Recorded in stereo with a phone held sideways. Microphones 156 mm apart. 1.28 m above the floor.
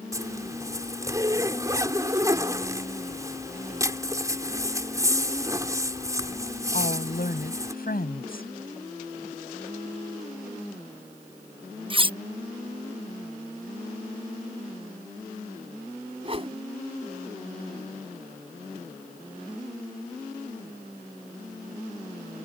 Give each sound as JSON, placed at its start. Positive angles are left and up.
{"t": 0.1, "sound": "a zipper", "side_deg": -20}
{"t": 6.7, "sound": "a woman speaking", "side_deg": 70}
{"t": 11.9, "sound": "cutlery clinking", "side_deg": -35}
{"t": 16.2, "sound": "a whoosh", "side_deg": -40}